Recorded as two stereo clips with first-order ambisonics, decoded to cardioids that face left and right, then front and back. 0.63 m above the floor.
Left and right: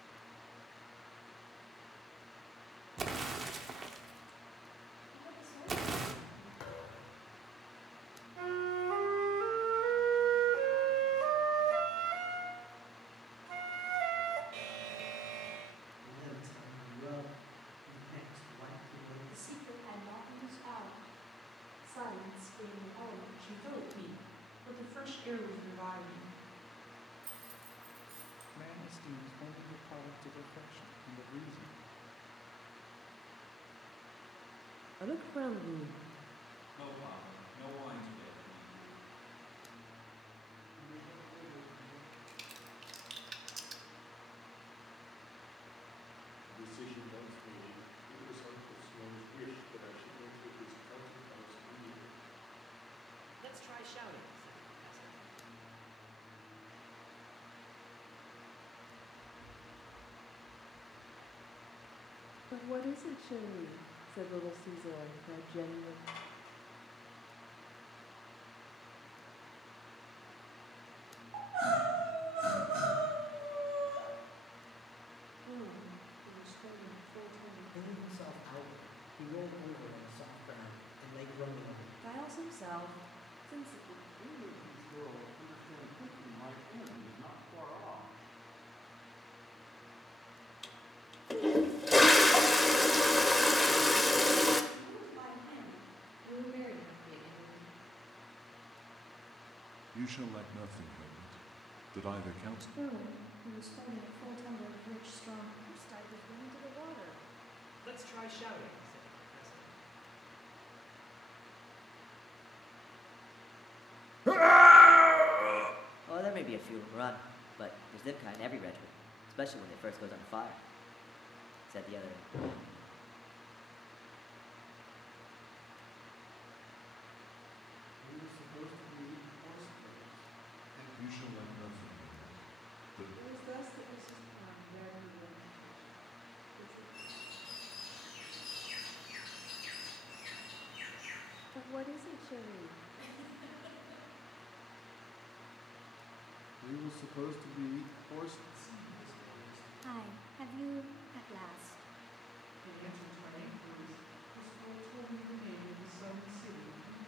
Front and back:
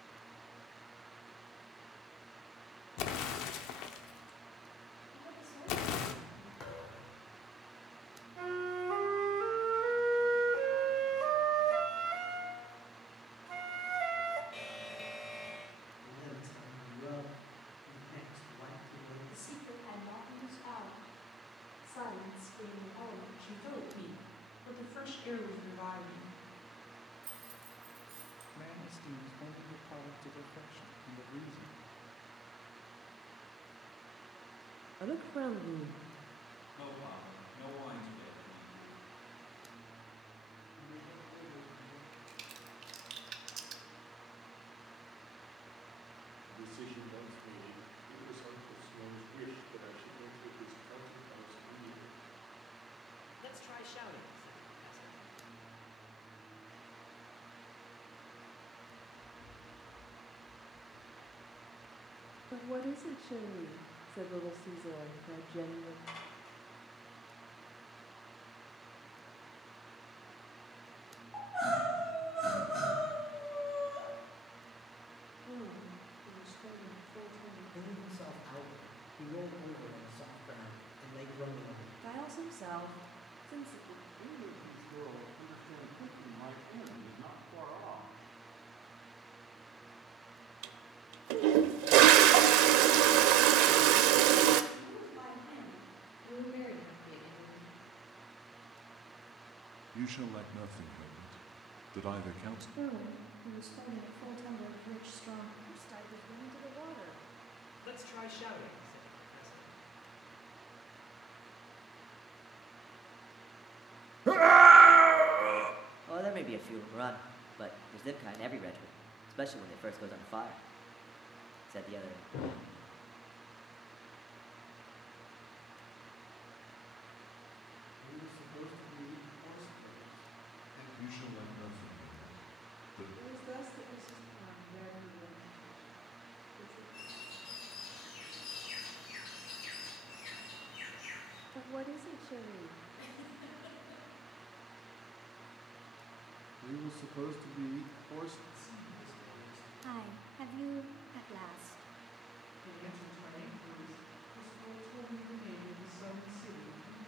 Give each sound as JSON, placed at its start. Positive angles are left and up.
{"t": 3.0, "sound": "an explosion", "azimuth_deg": -20, "distance_m": 0.7}
{"t": 5.1, "sound": "a woman speaking", "azimuth_deg": 55, "distance_m": 4.0}
{"t": 6.6, "sound": "a thud", "azimuth_deg": 50, "distance_m": 2.5}
{"t": 8.4, "sound": "a flute", "azimuth_deg": -125, "distance_m": 1.0}
{"t": 14.5, "sound": "a buzzer", "azimuth_deg": -80, "distance_m": 0.6}
{"t": 16.0, "sound": "a man speaking", "azimuth_deg": -30, "distance_m": 5.0}
{"t": 19.3, "sound": "a woman speaking", "azimuth_deg": -40, "distance_m": 4.0}
{"t": 23.4, "sound": "a woman speaking", "azimuth_deg": -15, "distance_m": 3.5}
{"t": 27.2, "sound": "keys jangling", "azimuth_deg": -135, "distance_m": 1.9}
{"t": 28.6, "sound": "a man speaking", "azimuth_deg": 55, "distance_m": 0.8}
{"t": 35.0, "sound": "a woman speaking", "azimuth_deg": -150, "distance_m": 0.6}
{"t": 36.8, "sound": "a man speaking", "azimuth_deg": 30, "distance_m": 5.5}
{"t": 40.8, "sound": "a man speaking", "azimuth_deg": -20, "distance_m": 2.0}
{"t": 42.1, "sound": "a crack", "azimuth_deg": -150, "distance_m": 0.8}
{"t": 46.5, "sound": "a man speaking", "azimuth_deg": 150, "distance_m": 3.0}
{"t": 53.4, "sound": "a man speaking", "azimuth_deg": -35, "distance_m": 1.4}
{"t": 58.9, "sound": "running footsteps", "azimuth_deg": -35, "distance_m": 4.0}
{"t": 62.5, "sound": "a woman speaking", "azimuth_deg": 85, "distance_m": 0.6}
{"t": 66.1, "sound": "dishes clattering", "azimuth_deg": 60, "distance_m": 2.5}
{"t": 71.3, "sound": "crying", "azimuth_deg": -90, "distance_m": 4.5}
{"t": 75.5, "sound": "a woman speaking", "azimuth_deg": -80, "distance_m": 1.3}
{"t": 77.7, "sound": "a man speaking", "azimuth_deg": 70, "distance_m": 2.5}
{"t": 82.0, "sound": "a woman speaking", "azimuth_deg": -150, "distance_m": 1.1}
{"t": 83.9, "sound": "a man speaking", "azimuth_deg": -170, "distance_m": 1.5}
{"t": 90.6, "sound": "a toilet flushing", "azimuth_deg": 175, "distance_m": 0.6}
{"t": 94.7, "sound": "a woman speaking", "azimuth_deg": -85, "distance_m": 5.5}
{"t": 96.2, "sound": "a woman speaking", "azimuth_deg": -25, "distance_m": 3.5}
{"t": 99.9, "sound": "a man speaking", "azimuth_deg": -155, "distance_m": 0.6}
{"t": 102.8, "sound": "a woman speaking", "azimuth_deg": -160, "distance_m": 1.2}
{"t": 105.7, "sound": "a woman speaking", "azimuth_deg": -130, "distance_m": 0.9}
{"t": 107.8, "sound": "a man speaking", "azimuth_deg": 5, "distance_m": 2.5}
{"t": 114.3, "sound": "a scream", "azimuth_deg": -175, "distance_m": 0.5}
{"t": 116.1, "sound": "a man speaking", "azimuth_deg": 105, "distance_m": 0.6}
{"t": 122.3, "sound": "a thud", "azimuth_deg": 25, "distance_m": 0.7}
{"t": 128.0, "sound": "a man speaking", "azimuth_deg": -25, "distance_m": 3.5}
{"t": 131.0, "sound": "a man speaking", "azimuth_deg": 25, "distance_m": 3.5}
{"t": 133.2, "sound": "a woman speaking", "azimuth_deg": -105, "distance_m": 1.2}
{"t": 136.9, "sound": "a bird", "azimuth_deg": 15, "distance_m": 3.5}
{"t": 141.5, "sound": "a woman speaking", "azimuth_deg": 140, "distance_m": 0.6}
{"t": 143.0, "sound": "a giggle", "azimuth_deg": -5, "distance_m": 5.5}
{"t": 146.6, "sound": "a man speaking", "azimuth_deg": 115, "distance_m": 0.7}
{"t": 148.5, "sound": "a man speaking", "azimuth_deg": 40, "distance_m": 5.5}
{"t": 149.8, "sound": "a woman speaking", "azimuth_deg": -155, "distance_m": 0.7}
{"t": 152.6, "sound": "a woman speaking", "azimuth_deg": -60, "distance_m": 4.0}